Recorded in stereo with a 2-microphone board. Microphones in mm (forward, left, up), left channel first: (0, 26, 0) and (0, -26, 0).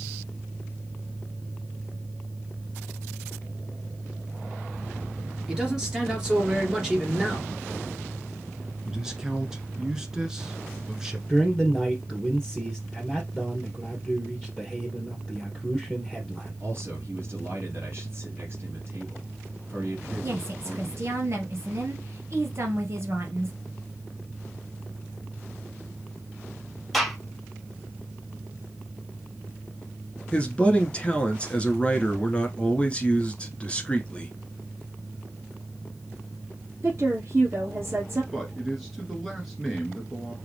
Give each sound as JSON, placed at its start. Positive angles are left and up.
{"t": 5.5, "sound": "a man speaking", "side_deg": -15, "distance_m": 2.5}
{"t": 8.8, "sound": "a man speaking", "side_deg": -10, "distance_m": 1.1}
{"t": 11.3, "sound": "a man speaking", "side_deg": 0, "distance_m": 1.6}
{"t": 16.6, "sound": "a man speaking", "side_deg": -50, "distance_m": 2.5}
{"t": 20.2, "sound": "a woman speaking", "side_deg": -55, "distance_m": 2.0}
{"t": 26.9, "sound": "a gunshot", "side_deg": 0, "distance_m": 2.0}
{"t": 30.3, "sound": "a man speaking", "side_deg": 20, "distance_m": 1.2}
{"t": 36.8, "sound": "a woman speaking", "side_deg": -50, "distance_m": 1.5}
{"t": 38.3, "sound": "a man speaking", "side_deg": 0, "distance_m": 1.2}